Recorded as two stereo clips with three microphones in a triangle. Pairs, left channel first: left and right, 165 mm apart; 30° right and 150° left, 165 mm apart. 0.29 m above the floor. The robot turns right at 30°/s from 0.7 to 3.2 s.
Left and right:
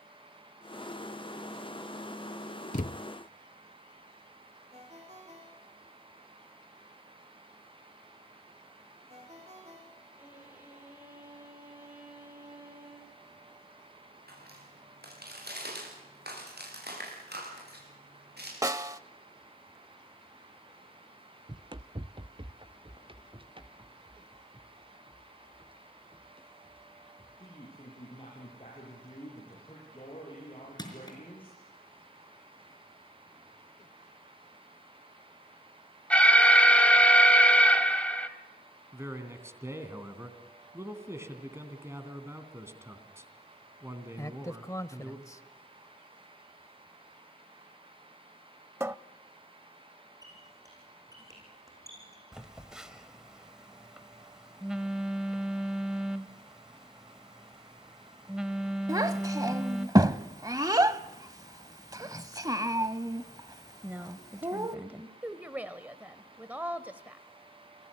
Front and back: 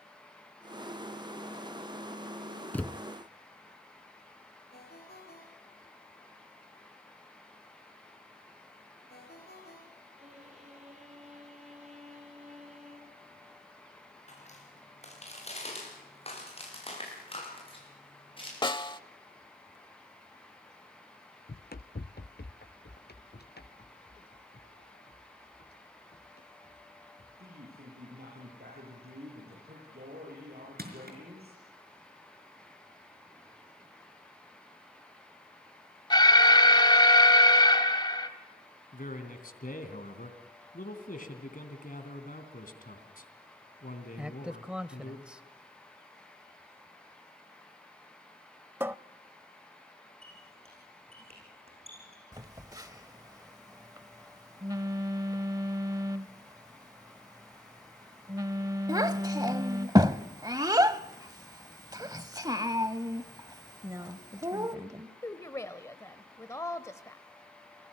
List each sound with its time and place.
2.7 s a thud: 45° left, 0.5 m; by 3.0 s 55° left, 0.5 m
4.7 s a ringtone: 45° right, 6 m
10.2 s a violin: 165° right, 7.5 m
14.3 s footsteps: 75° right, 8.5 m; by 18.5 s 90° right, 12 m
18.6 s a snare drum: 45° right, 0.7 m
21.5 s running footsteps: 30° right, 0.6 m
27.4 s a man speaking: 145° left, 7 m
30.8 s crushing: 155° left, 4.5 m
36.1 s an alarm: 15° left, 2 m
38.9 s a man speaking: 20° right, 3 m
44.2 s a man speaking: 75° left, 0.9 m
48.8 s a cupboard door: 145° right, 0.5 m
50.2 s a squeak: 160° right, 7 m
52.3 s a phone buzzing: 170° right, 0.8 m
58.9 s a child speaking: 150° right, 0.9 m
63.8 s a woman speaking: 155° right, 1.1 m
65.2 s a woman speaking: 30° right, 0.9 m